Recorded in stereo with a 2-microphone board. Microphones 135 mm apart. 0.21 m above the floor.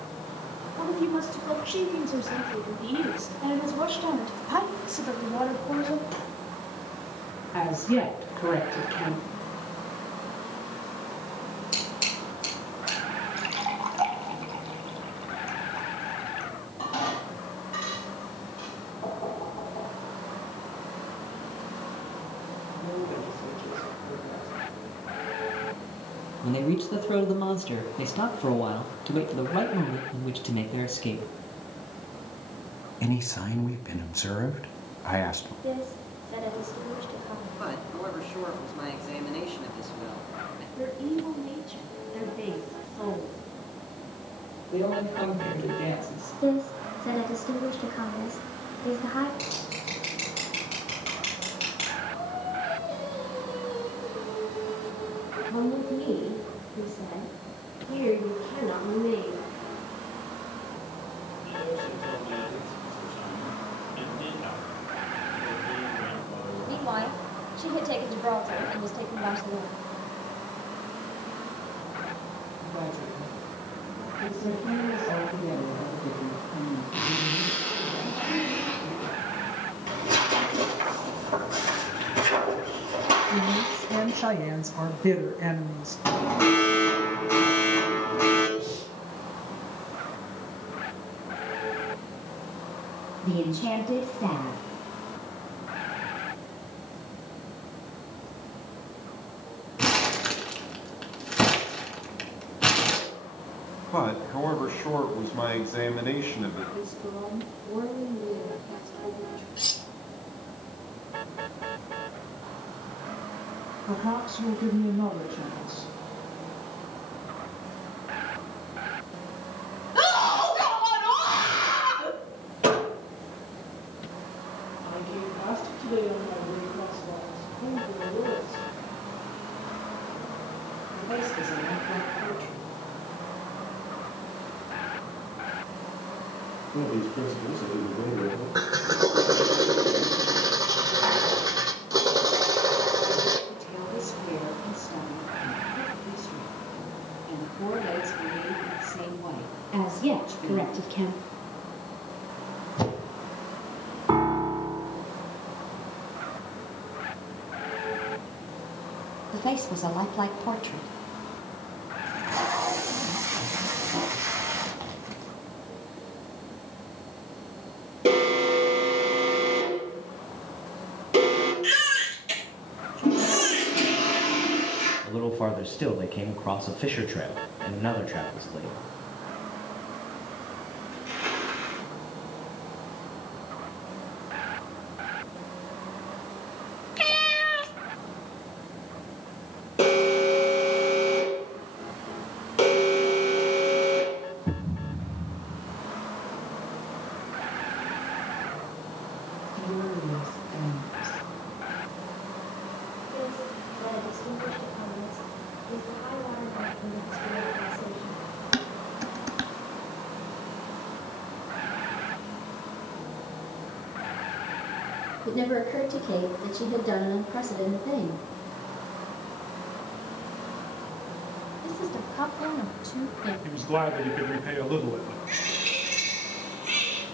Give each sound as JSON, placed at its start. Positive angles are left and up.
{"t": 0.8, "sound": "a woman speaking", "side_deg": -70, "distance_m": 5.5}
{"t": 6.1, "sound": "chopping", "side_deg": 65, "distance_m": 6.0}
{"t": 7.5, "sound": "a woman speaking", "side_deg": 15, "distance_m": 2.5}
{"t": 11.7, "sound": "scissors", "side_deg": 80, "distance_m": 5.5}
{"t": 13.4, "sound": "a splash", "side_deg": -45, "distance_m": 1.2}
{"t": 16.8, "sound": "dishes clattering", "side_deg": 80, "distance_m": 5.0}
{"t": 19.0, "sound": "knocking", "side_deg": 65, "distance_m": 7.0}
{"t": 22.8, "sound": "a woman speaking", "side_deg": 75, "distance_m": 6.5}
{"t": 26.4, "sound": "a man speaking", "side_deg": 50, "distance_m": 1.5}
{"t": 33.0, "sound": "a man speaking", "side_deg": 20, "distance_m": 1.0}
{"t": 35.6, "sound": "a woman speaking", "side_deg": -45, "distance_m": 3.5}
{"t": 37.6, "sound": "a man speaking", "side_deg": 0, "distance_m": 3.0}
{"t": 40.8, "sound": "a woman speaking", "side_deg": -5, "distance_m": 1.8}
{"t": 44.7, "sound": "a woman speaking", "side_deg": 75, "distance_m": 7.0}
{"t": 46.4, "sound": "a woman speaking", "side_deg": 25, "distance_m": 2.5}
{"t": 49.4, "sound": "scissors", "side_deg": 60, "distance_m": 8.0}
{"t": 52.1, "sound": "singing", "side_deg": 70, "distance_m": 7.5}
{"t": 55.5, "sound": "a woman speaking", "side_deg": 65, "distance_m": 7.0}
{"t": 61.4, "sound": "a man speaking", "side_deg": 75, "distance_m": 5.5}
{"t": 66.7, "sound": "a woman speaking", "side_deg": -30, "distance_m": 1.5}
{"t": 72.6, "sound": "a man speaking", "side_deg": -40, "distance_m": 4.5}
{"t": 74.2, "sound": "a woman speaking", "side_deg": 75, "distance_m": 6.5}
{"t": 76.9, "sound": "a zipper", "side_deg": 15, "distance_m": 2.0}
{"t": 79.9, "sound": "tearing paper", "side_deg": -75, "distance_m": 4.5}
{"t": 83.3, "sound": "a woman speaking", "side_deg": -20, "distance_m": 1.3}
{"t": 86.0, "sound": "an alarm", "side_deg": 20, "distance_m": 2.5}
{"t": 88.6, "sound": "breathing", "side_deg": -35, "distance_m": 4.0}
{"t": 93.2, "sound": "a woman speaking", "side_deg": 25, "distance_m": 2.0}
{"t": 99.8, "sound": "crumpling", "side_deg": 5, "distance_m": 2.5}
{"t": 103.9, "sound": "a man speaking", "side_deg": 15, "distance_m": 1.3}
{"t": 106.7, "sound": "a woman speaking", "side_deg": -35, "distance_m": 2.5}
{"t": 109.6, "sound": "cutlery clinking", "side_deg": 35, "distance_m": 0.7}
{"t": 113.9, "sound": "a woman speaking", "side_deg": -40, "distance_m": 1.5}
{"t": 120.0, "sound": "a scream", "side_deg": 35, "distance_m": 1.3}
{"t": 122.6, "sound": "a door slam", "side_deg": -80, "distance_m": 4.0}
{"t": 124.8, "sound": "a woman speaking", "side_deg": 65, "distance_m": 7.5}
{"t": 130.9, "sound": "a woman speaking", "side_deg": 75, "distance_m": 7.5}
{"t": 136.7, "sound": "a man speaking", "side_deg": 80, "distance_m": 7.0}
{"t": 138.6, "sound": "a drill", "side_deg": -25, "distance_m": 0.9}
{"t": 143.5, "sound": "a woman speaking", "side_deg": 55, "distance_m": 2.5}
{"t": 149.7, "sound": "a woman speaking", "side_deg": -60, "distance_m": 4.5}
{"t": 152.8, "sound": "a whoosh", "side_deg": 35, "distance_m": 1.4}
{"t": 154.1, "sound": "a piano", "side_deg": -30, "distance_m": 0.7}
{"t": 159.3, "sound": "a woman speaking", "side_deg": 35, "distance_m": 1.3}
{"t": 162.1, "sound": "tape being pulled", "side_deg": -20, "distance_m": 1.3}
{"t": 168.1, "sound": "an alarm", "side_deg": -60, "distance_m": 4.5}
{"t": 171.6, "sound": "a baby crying", "side_deg": -55, "distance_m": 3.0}
{"t": 173.0, "sound": "a toilet flushing", "side_deg": 75, "distance_m": 7.0}
{"t": 175.0, "sound": "a man speaking", "side_deg": 10, "distance_m": 1.3}
{"t": 180.9, "sound": "crushing", "side_deg": -20, "distance_m": 2.5}
{"t": 187.0, "sound": "a cat meowing", "side_deg": 5, "distance_m": 0.6}
{"t": 189.8, "sound": "an alarm", "side_deg": 55, "distance_m": 2.5}
{"t": 194.5, "sound": "a thud", "side_deg": 5, "distance_m": 0.5}
{"t": 199.5, "sound": "a woman speaking", "side_deg": 35, "distance_m": 2.0}
{"t": 203.1, "sound": "a woman speaking", "side_deg": 80, "distance_m": 6.5}
{"t": 208.5, "sound": "dishes clattering", "side_deg": -25, "distance_m": 0.7}
{"t": 215.2, "sound": "a woman speaking", "side_deg": 30, "distance_m": 3.5}
{"t": 221.6, "sound": "a woman speaking", "side_deg": 30, "distance_m": 1.3}
{"t": 223.4, "sound": "a man speaking", "side_deg": -10, "distance_m": 1.6}
{"t": 225.3, "sound": "a bird", "side_deg": -70, "distance_m": 1.6}